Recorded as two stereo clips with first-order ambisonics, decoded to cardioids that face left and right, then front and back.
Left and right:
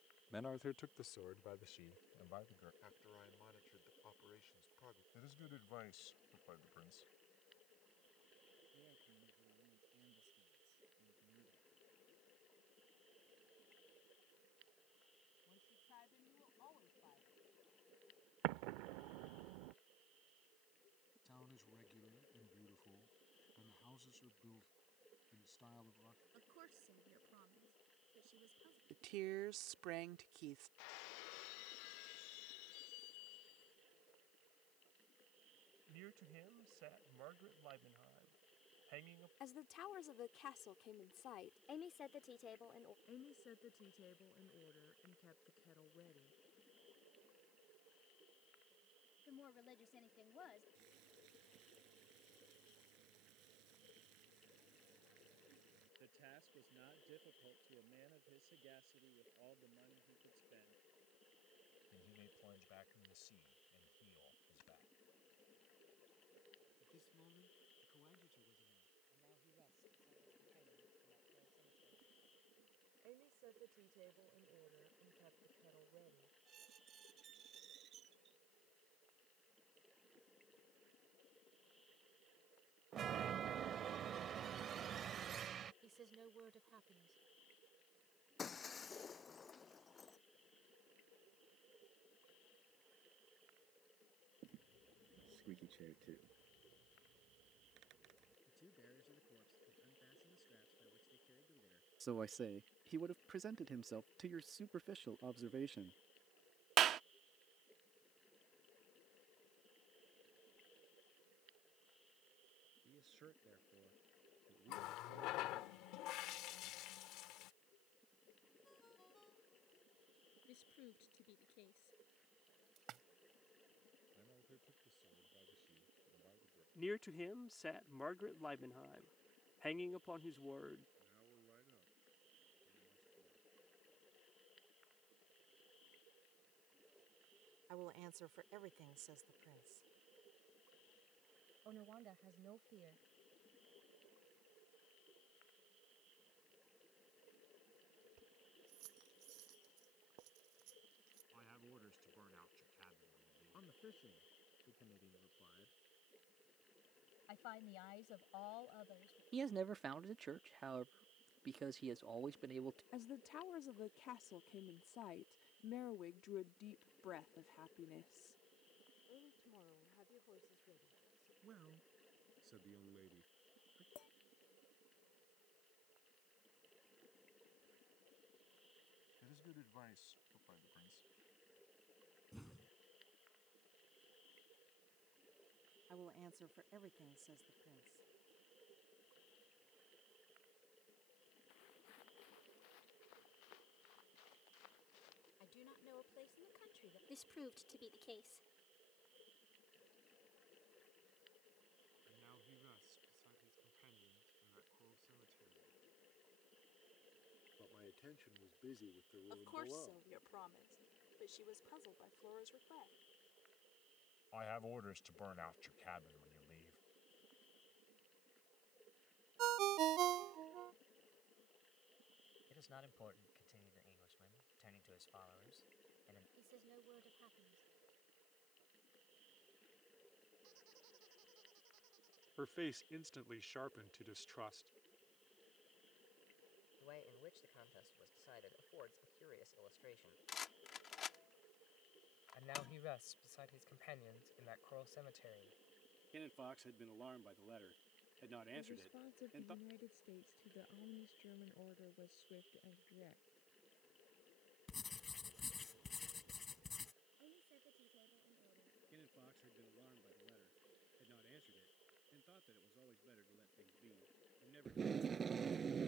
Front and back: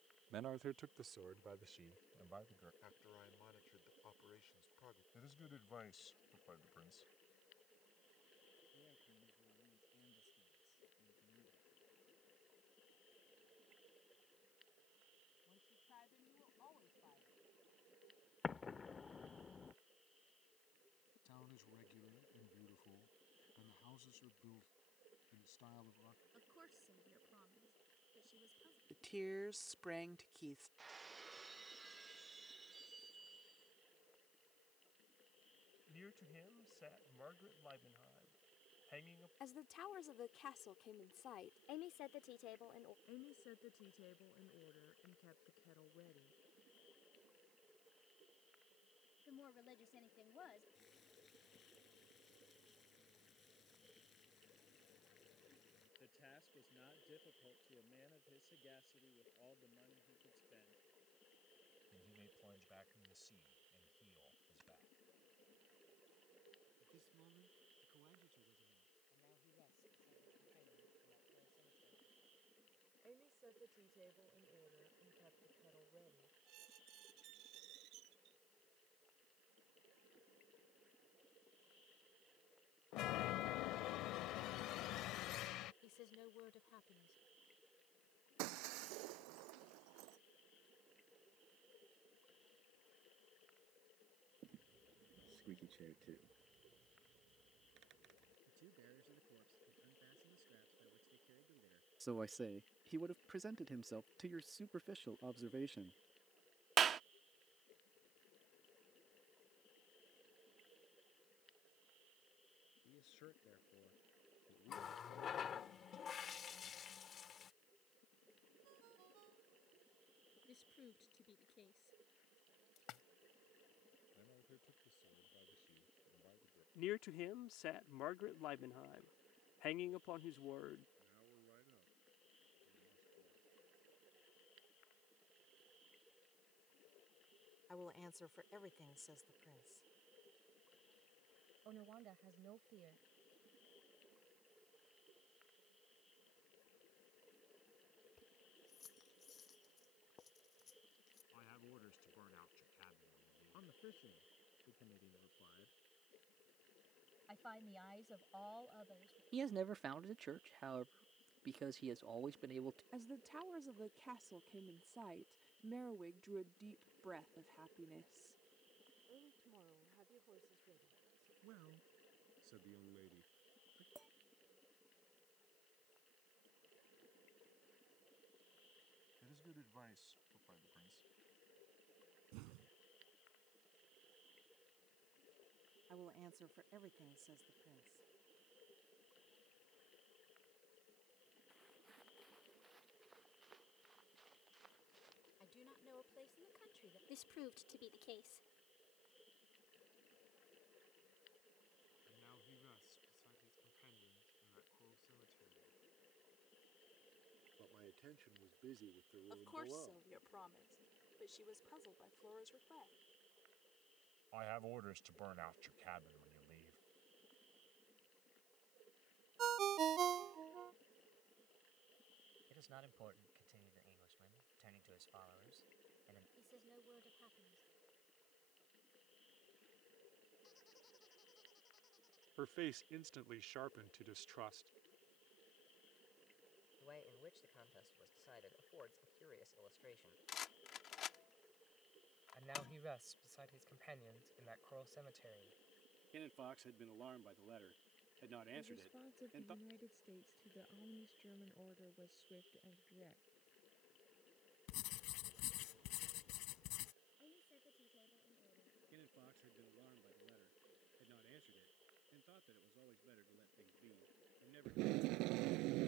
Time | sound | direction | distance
0.3 | a man speaking | 175° left | ?
2.8 | a man speaking | 45° left | ?
5.1 | a man speaking | 65° left | ?
8.7 | a man speaking | 65° right | ?
15.5 | a woman speaking | 55° left | ?
18.4 | an explosion | 75° right | ?
21.2 | a man speaking | 10° left | ?
26.3 | a woman speaking | 105° right | ?
28.9 | a woman speaking | 95° right | ?
30.8 | breaking glass | 105° left | ?
35.9 | a man speaking | 80° right | ?
39.4 | a woman speaking | 50° left | ?
41.7 | a woman speaking | 30° left | ?
43.0 | a woman speaking | 30° left | ?
49.3 | a woman speaking | 45° left | ?
50.8 | boiling | 65° right | ?
56.0 | a man speaking | 80° right | ?
61.9 | a man speaking | 90° left | ?
64.6 | snoring | 105° left | ?
66.8 | a man speaking | 145° left | ?
69.1 | a man speaking | 30° right | ?
73.0 | a woman speaking | 105° right | ?
76.5 | a squeak | 145° right | ?
82.9 | a chime | 35° right | ?
85.8 | a woman speaking | 25° right | ?
88.4 | breaking glass | 160° left | ?
94.4 | a squeak | 130° right | ?
98.5 | a man speaking | 170° left | ?
102.0 | a man speaking | 120° right | ?
106.8 | a clap | 130° right | ?
112.8 | a man speaking | 35° right | ?
114.7 | a running tap | 60° left | ?
118.6 | a ringtone | 175° left | ?
120.5 | a woman speaking | 65° left | ?
122.8 | a splash | 40° right | ?
124.1 | a man speaking | 15° right | ?
126.8 | a man speaking | 10° left | ?
131.0 | a man speaking | 150° right | ?
137.7 | a woman speaking | 80° right | ?
141.7 | a woman speaking | 135° right | ?
148.2 | keys jangling | 65° right | ?
151.3 | a man speaking | 15° right | ?
153.5 | a man speaking | 30° left | ?
157.3 | a woman speaking | 90° left | ?
159.3 | a man speaking | 140° right | ?
162.9 | a woman speaking | 110° left | ?
169.1 | a woman speaking | 125° left | ?
171.4 | a man speaking | 150° right | ?
173.9 | a clink | 105° left | ?
179.2 | a man speaking | 100° left | ?
182.3 | an explosion | straight behind | ?
185.9 | a woman speaking | 145° right | ?
191.5 | footsteps | 95° left | ?
195.4 | a woman speaking | 75° left | ?
197.1 | a woman speaking | 15° left | ?
202.1 | a man speaking | 55° right | ?
207.6 | a man speaking | 150° left | ?
209.3 | a woman speaking | 75° left | ?
214.3 | a man speaking | 160° left | ?
219.4 | a ringtone | 130° right | ?
222.5 | a man speaking | 155° left | ?
226.4 | a woman speaking | 105° right | ?
230.4 | a squeak | 70° right | ?
232.4 | a man speaking | 175° right | ?
236.8 | a man speaking | 70° left | ?
240.3 | a rattle | 40° left | ?
242.3 | a man speaking | 100° left | ?
246.1 | a man speaking | 145° right | ?
248.6 | a woman speaking | 90° left | ?
254.7 | writing | 20° left | ?
257.2 | a woman speaking | 80° right | ?
258.9 | a man speaking | 160° right | ?
264.6 | tape being pulled | 160° right | ?